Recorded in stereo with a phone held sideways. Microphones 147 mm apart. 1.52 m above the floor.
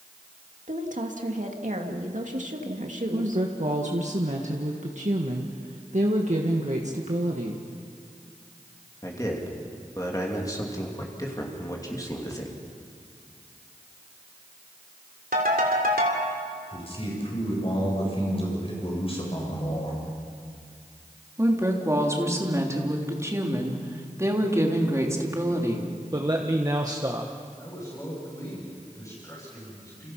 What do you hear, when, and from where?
0.7 s a woman speaking: 60° right (ahead or behind), 2.5 m
3.1 s a woman speaking: 55° right (ahead or behind), 1.7 m
9.0 s a man speaking: 25° left (ahead or behind), 3 m
15.3 s a ringtone: 75° right (ahead or behind), 3.5 m
16.7 s a man speaking: 40° left (ahead or behind), 7.5 m
21.4 s a woman speaking: 20° right (ahead or behind), 3 m
26.1 s a man speaking: 25° right (ahead or behind), 1.3 m
27.6 s a man speaking: 25° left (ahead or behind), 7.5 m